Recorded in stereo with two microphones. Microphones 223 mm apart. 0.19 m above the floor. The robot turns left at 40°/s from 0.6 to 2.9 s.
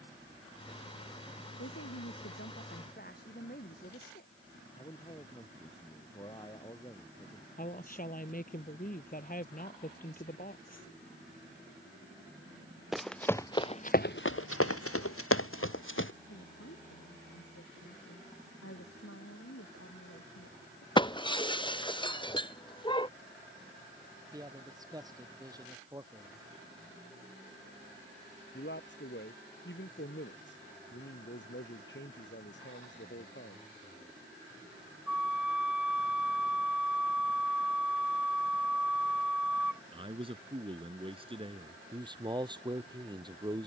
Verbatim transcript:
Ese unit should jump up and crash even ladies with a stick. I wouldn't tell it monsters to me, for I already taken. How else shall I make him believe that I have not looked into the box? He had a disgusted vision of Porphyry. He lapsed away, even for minutes, meaning those measured changes on his hands the whole time. I was a fool and wasted air. Two small square canyons of rose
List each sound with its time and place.
1.6 s a woman speaking: 100° left; by 4.3 s 45° left
4.8 s a man speaking: 25° left (ahead or behind)
7.6 s a woman speaking: 40° left (ahead or behind)
12.9 s running footsteps: centre (ahead or behind); by 16.1 s 60° left (ahead or behind)
16.3 s a woman speaking: 85° left
21.0 s breaking glass: 20° left (ahead or behind)
24.3 s a man speaking: 15° right (ahead or behind)
28.5 s a man speaking: 55° left (ahead or behind)
35.1 s a flute: 5° right (ahead or behind)
39.9 s a man speaking: 25° right (ahead or behind)
41.9 s a man speaking: 20° right (ahead or behind)